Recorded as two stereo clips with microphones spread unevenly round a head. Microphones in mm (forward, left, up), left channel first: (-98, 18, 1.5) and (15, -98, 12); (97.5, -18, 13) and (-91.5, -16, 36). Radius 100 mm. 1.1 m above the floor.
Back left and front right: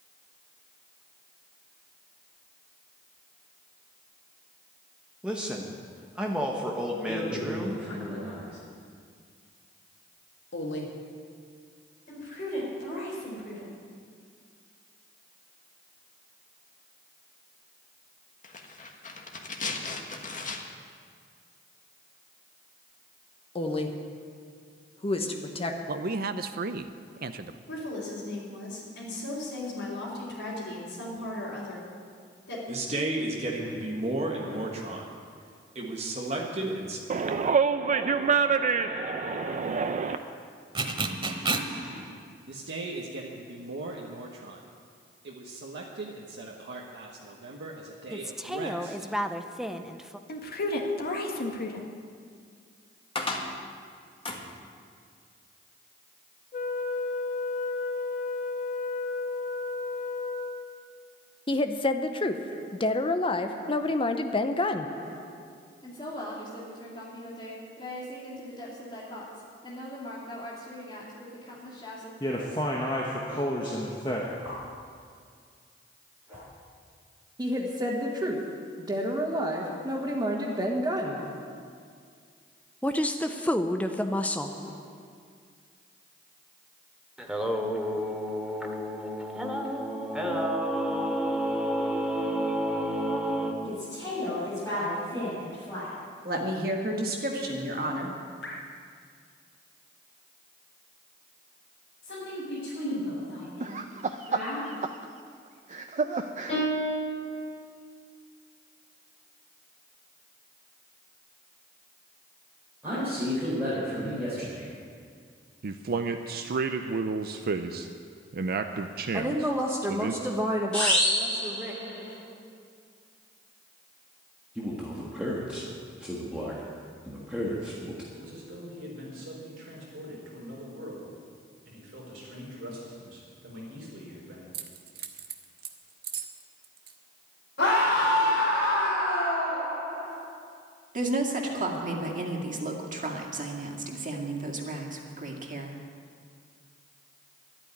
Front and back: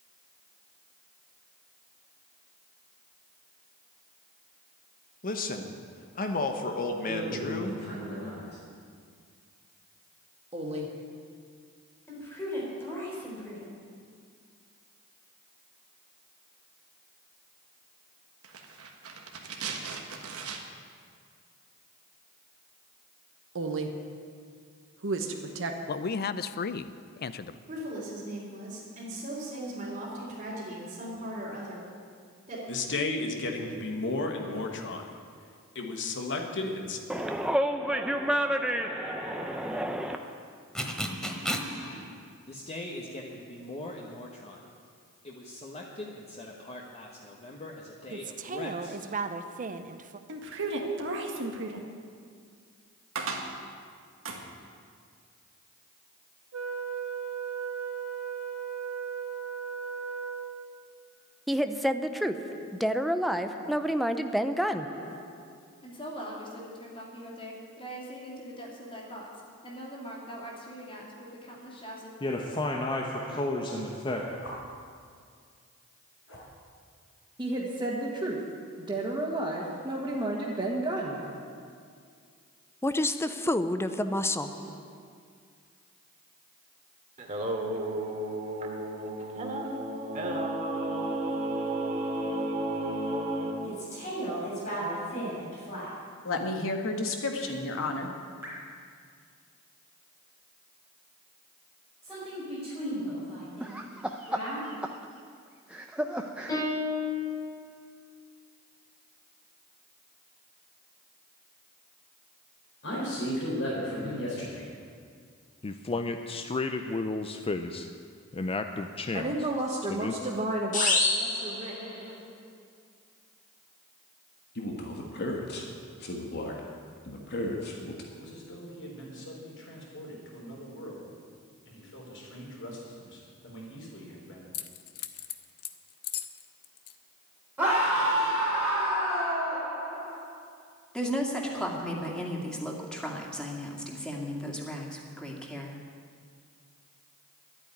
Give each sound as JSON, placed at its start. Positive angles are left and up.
{"t": 5.2, "sound": "a man speaking", "azimuth_deg": 40, "distance_m": 1.2}
{"t": 7.0, "sound": "a man speaking", "azimuth_deg": 40, "distance_m": 5.5}
{"t": 10.5, "sound": "a woman speaking", "azimuth_deg": 120, "distance_m": 1.8}
{"t": 12.1, "sound": "a woman speaking", "azimuth_deg": 80, "distance_m": 4.0}
{"t": 18.4, "sound": "tearing paper", "azimuth_deg": 170, "distance_m": 1.5}
{"t": 23.6, "sound": "a woman speaking", "azimuth_deg": -175, "distance_m": 1.2}
{"t": 25.9, "sound": "a man speaking", "azimuth_deg": -15, "distance_m": 0.6}
{"t": 27.7, "sound": "a woman speaking", "azimuth_deg": 120, "distance_m": 4.0}
{"t": 32.7, "sound": "a man speaking", "azimuth_deg": 15, "distance_m": 1.5}
{"t": 37.1, "sound": "a shout", "azimuth_deg": -95, "distance_m": 0.5}
{"t": 40.8, "sound": "a zipper", "azimuth_deg": -95, "distance_m": 1.2}
{"t": 42.5, "sound": "a man speaking", "azimuth_deg": -55, "distance_m": 1.3}
{"t": 48.1, "sound": "a woman speaking", "azimuth_deg": -135, "distance_m": 0.7}
{"t": 50.3, "sound": "a woman speaking", "azimuth_deg": 150, "distance_m": 1.9}
{"t": 53.1, "sound": "a cupboard door", "azimuth_deg": -170, "distance_m": 2.0}
{"t": 56.5, "sound": "a flute", "azimuth_deg": 175, "distance_m": 0.9}
{"t": 61.5, "sound": "a woman speaking", "azimuth_deg": 85, "distance_m": 0.6}
{"t": 65.8, "sound": "a woman speaking", "azimuth_deg": 65, "distance_m": 2.5}
{"t": 72.2, "sound": "a man speaking", "azimuth_deg": 65, "distance_m": 1.0}
{"t": 74.4, "sound": "a whoosh", "azimuth_deg": 35, "distance_m": 5.0}
{"t": 77.4, "sound": "a woman speaking", "azimuth_deg": -115, "distance_m": 1.8}
{"t": 82.8, "sound": "a woman speaking", "azimuth_deg": 60, "distance_m": 0.6}
{"t": 87.2, "sound": "singing", "azimuth_deg": -130, "distance_m": 1.5}
{"t": 93.6, "sound": "a woman speaking", "azimuth_deg": 55, "distance_m": 7.5}
{"t": 96.2, "sound": "a woman speaking", "azimuth_deg": 0, "distance_m": 1.7}
{"t": 98.4, "sound": "dripping", "azimuth_deg": 100, "distance_m": 3.5}
{"t": 102.0, "sound": "a woman speaking", "azimuth_deg": 90, "distance_m": 5.5}
{"t": 103.6, "sound": "laughter", "azimuth_deg": -95, "distance_m": 0.6}
{"t": 106.5, "sound": "a piano", "azimuth_deg": 75, "distance_m": 5.5}
{"t": 112.8, "sound": "a man speaking", "azimuth_deg": 35, "distance_m": 4.0}
{"t": 115.6, "sound": "a man speaking", "azimuth_deg": -50, "distance_m": 0.5}
{"t": 119.1, "sound": "a woman speaking", "azimuth_deg": -125, "distance_m": 1.4}
{"t": 120.7, "sound": "a siren", "azimuth_deg": 50, "distance_m": 4.5}
{"t": 124.5, "sound": "a man speaking", "azimuth_deg": 40, "distance_m": 1.5}
{"t": 128.1, "sound": "a man speaking", "azimuth_deg": -20, "distance_m": 4.5}
{"t": 134.5, "sound": "keys jangling", "azimuth_deg": -5, "distance_m": 0.7}
{"t": 137.6, "sound": "a scream", "azimuth_deg": 100, "distance_m": 4.5}
{"t": 140.9, "sound": "a woman speaking", "azimuth_deg": -85, "distance_m": 2.0}